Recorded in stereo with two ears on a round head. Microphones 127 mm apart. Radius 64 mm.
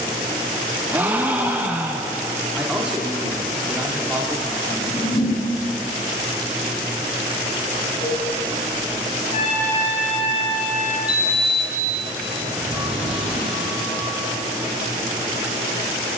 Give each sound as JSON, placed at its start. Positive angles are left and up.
{"t": 0.9, "sound": "a gasp", "side_deg": -10, "distance_m": 0.7}
{"t": 2.5, "sound": "a man speaking", "side_deg": -5, "distance_m": 2.5}
{"t": 4.7, "sound": "a whoosh", "side_deg": 40, "distance_m": 2.0}
{"t": 8.0, "sound": "a cowbell", "side_deg": 50, "distance_m": 3.0}
{"t": 9.3, "sound": "a trumpet", "side_deg": 50, "distance_m": 2.5}
{"t": 11.1, "sound": "a sliding door", "side_deg": -10, "distance_m": 5.5}